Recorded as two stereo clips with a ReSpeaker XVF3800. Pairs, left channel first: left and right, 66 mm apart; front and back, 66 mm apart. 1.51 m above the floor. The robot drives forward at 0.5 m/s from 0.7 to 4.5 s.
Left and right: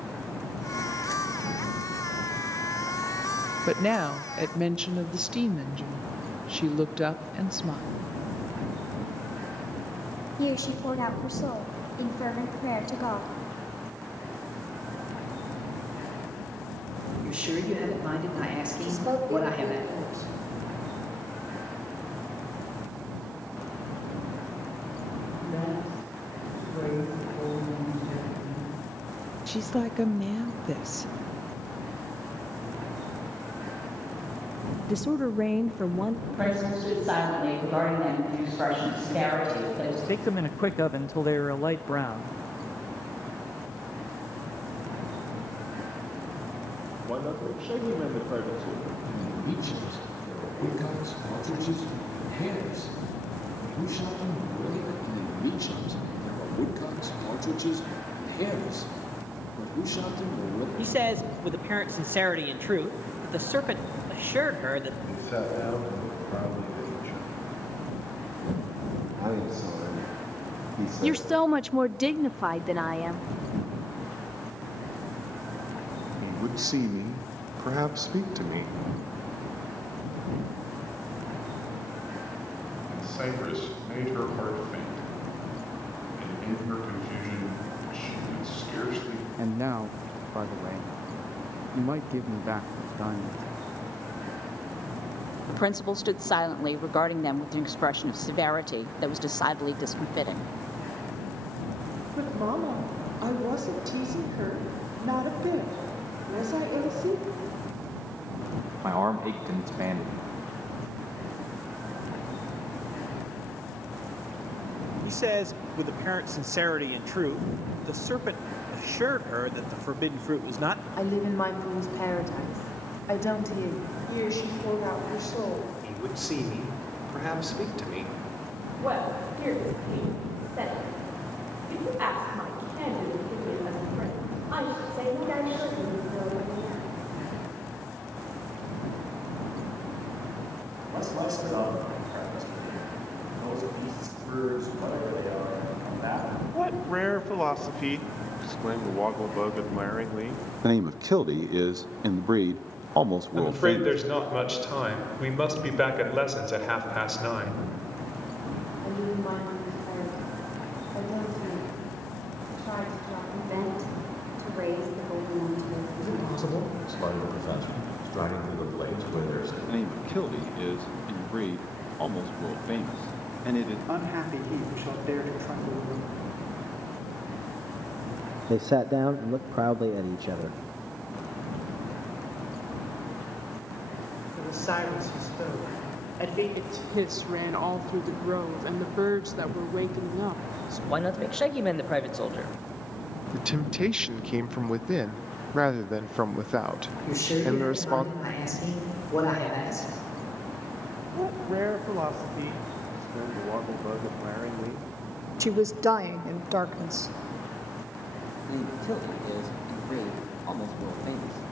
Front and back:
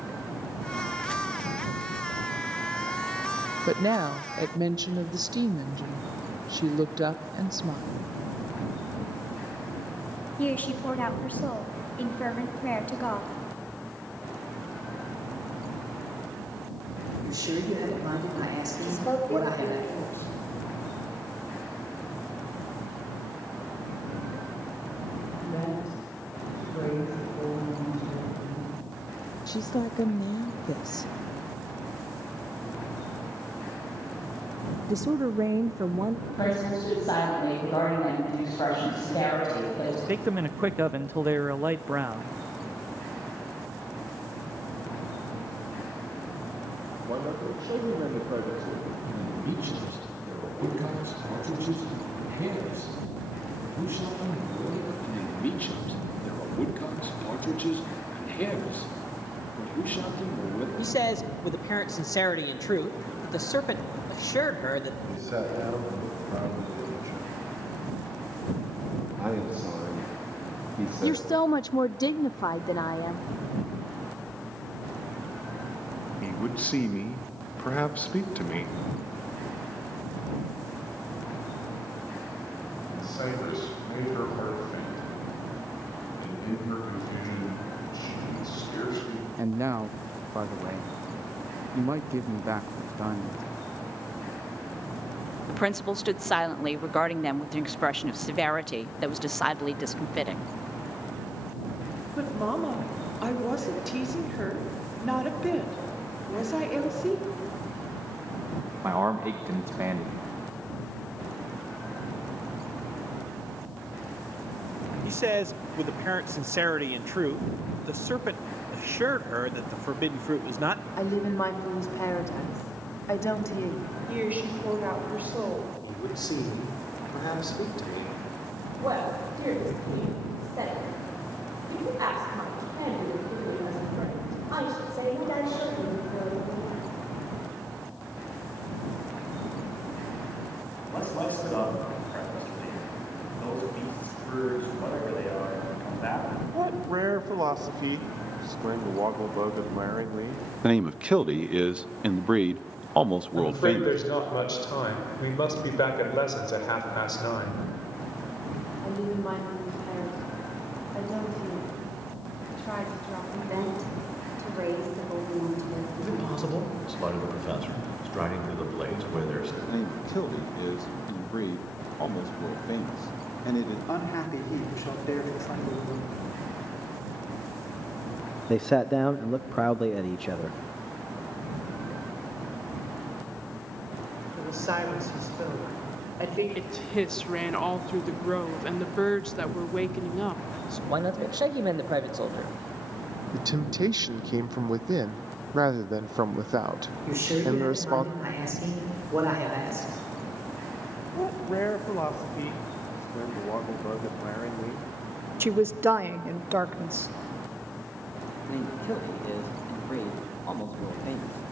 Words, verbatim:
But now, at mention of the steam engine, she looked up and smiled. Here she poured out her soul in fervent prayer to God. You're sure you haven't minded my asking what I have afterwards? She's like a mantis. Disorder reigned for one. Princeton stood silently, regarding them with an expression of severity. Bake them in a quick oven until they are a light brown. Why not show me when the carving's over? In the meat shelves, there are woodcuts, partridges, and hares. Who shot them? Boy? And in the meat shops, there are woodcocks, partridges, and hares. But who shot them? Boy? He says, with apparent sincerity and truth, that the serpent assured her that he sat down and looked proudly at Asia. I am sorry, he said. You're so much more dignified than I am. He would see me, perhaps speak to me. And Cyprus made her heart faint, and in her confusion she could scarcely... And now, by the way, you might give me back those diamonds. The principal stood silently, regarding them with an expression of severity that was decidedly discomfiting. But Mama, I wasn't teasing her, not a bit. Was I, Elsie? My arm ached and expanded. He says, with apparent sincerity and truth, the serpent assured her that the forbidden fruit was not... I live in my fool's paradise. I don't you. Here she poured out her soul. He would see me, perhaps speak to me. Well, dearest King, said it. If you ask my candid opinion as a friend, I should say no doubt certainly the world of a man. Let's lice it up, cried Mister David. Those beasts, birds, whatever they are, come back. What rare philosophy, exclaimed the Wogglebug admiringly. The name of Kilty is, in the breed, almost world famous. I'm afraid there's not much time. We must be back at lessons at half past nine. I live in my fool's paradise. I don't you. He tried to drop me bent to raise the Holy One's wisdom. Is it possible? Sputtered the professor, striding through the place where there's... The name of Kilty is, in the breed, almost world famous. And it is unhappy he who shall dare to trifle with them. They sat down and looked proudly at each other. It was Cyrus who spoke. Its hiss ran all through the grove, and the birds that were wakening up. So why not make Shaggy Man the private soldier? The temptation came from within, rather than from without. You sure and you the response by asking what I have asked? What rare philosophy, exclaimed the Wogglebug admiringly. She was dying in darkness. The name of Kilty is, in the breed, almost world famous.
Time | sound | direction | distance
3.7 | a woman speaking | 160° right | 0.8 m
10.4 | a woman speaking | 65° left | 3 m
17.2 | a man speaking | 165° right | 4 m
18.8 | a woman speaking | 55° right | 5 m
25.3 | a woman speaking | 40° left | 7.5 m
29.5 | a woman speaking | straight ahead | 0.6 m
34.9 | a woman speaking | straight behind | 0.7 m
36.3 | a woman speaking | 15° right | 9 m
40.1 | a man speaking | 125° left | 0.7 m
47.1 | a man speaking | 170° right | 3 m
49.0 | a man speaking | 130° left | 8.5 m
55.0 | a man speaking | 65° left | 4 m
60.8 | a man speaking | 35° right | 1.5 m
65.1 | a man speaking | 145° left | 8.5 m
69.2 | a man speaking | 115° right | 3 m
71.0 | a woman speaking | 5° right | 0.5 m
76.2 | a man speaking | 70° right | 1.6 m
82.9 | a man speaking | 10° left | 9 m
89.4 | a man speaking | 135° right | 0.6 m
95.5 | a woman speaking | 85° left | 0.5 m
102.2 | a woman speaking | 95° right | 5 m
108.8 | a man speaking | 130° right | 1.6 m
115.0 | a man speaking | 130° right | 1.0 m
121.0 | a woman speaking | 45° left | 3 m
124.1 | a woman speaking | 115° left | 6 m
125.8 | a man speaking | straight ahead | 5 m
128.8 | a woman speaking | 145° right | 8 m
135.2 | a woman speaking | 25° right | 6 m
140.9 | a man speaking | 70° right | 9 m
146.5 | a man speaking | 170° left | 1.8 m
150.6 | a man speaking | 105° right | 0.7 m
153.4 | a man speaking | 5° right | 5 m
158.8 | a woman speaking | 75° left | 4 m
163.3 | a woman speaking | 135° right | 7 m
166.0 | a man speaking | 95° left | 5.5 m
169.7 | a man speaking | 20° left | 1.6 m
173.9 | a man speaking | 40° right | 4.5 m
178.5 | a man speaking | 85° right | 0.6 m
184.4 | a woman speaking | 135° left | 6 m
186.6 | a woman speaking | 80° right | 1.2 m
190.9 | a man speaking | 170° left | 1.3 m
193.3 | a man speaking | 170° right | 0.5 m
197.1 | a man speaking | 130° left | 5.5 m
201.2 | a man speaking | 50° right | 1.5 m
205.4 | a woman speaking | 125° right | 1.1 m
208.5 | a man speaking | 55° left | 2.5 m